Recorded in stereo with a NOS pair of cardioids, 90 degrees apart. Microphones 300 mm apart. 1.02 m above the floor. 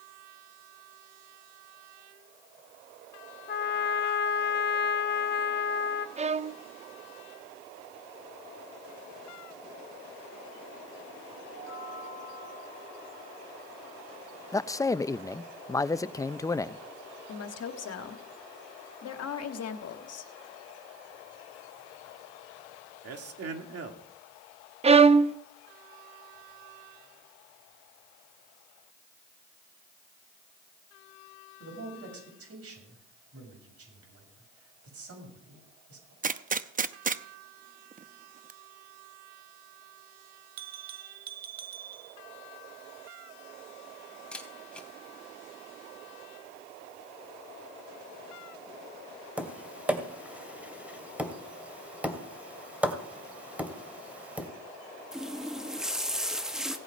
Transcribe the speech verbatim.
That same evening, my visit came to an end. I must hope so. There are examples. S N L. The morbid expectation, murmured Eugene lightly, that somebody is...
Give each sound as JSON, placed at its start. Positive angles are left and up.
{"t": 3.5, "sound": "a trumpet", "azimuth_deg": 35, "distance_m": 0.9}
{"t": 6.2, "sound": "a violin", "azimuth_deg": -25, "distance_m": 0.5}
{"t": 11.4, "sound": "a chime", "azimuth_deg": -45, "distance_m": 6.0}
{"t": 14.5, "sound": "a man speaking", "azimuth_deg": 10, "distance_m": 0.5}
{"t": 17.3, "sound": "a woman speaking", "azimuth_deg": 55, "distance_m": 1.7}
{"t": 23.0, "sound": "a man speaking", "azimuth_deg": -55, "distance_m": 2.0}
{"t": 24.8, "sound": "a violin", "azimuth_deg": -20, "distance_m": 0.6}
{"t": 31.6, "sound": "a man speaking", "azimuth_deg": -55, "distance_m": 7.0}
{"t": 36.2, "sound": "a gunshot", "azimuth_deg": -30, "distance_m": 0.7}
{"t": 40.6, "sound": "a bell", "azimuth_deg": -60, "distance_m": 1.9}
{"t": 44.3, "sound": "a camera shutter", "azimuth_deg": 5, "distance_m": 3.0}
{"t": 49.4, "sound": "tapping", "azimuth_deg": -5, "distance_m": 2.0}
{"t": 55.1, "sound": "a running tap", "azimuth_deg": 0, "distance_m": 1.0}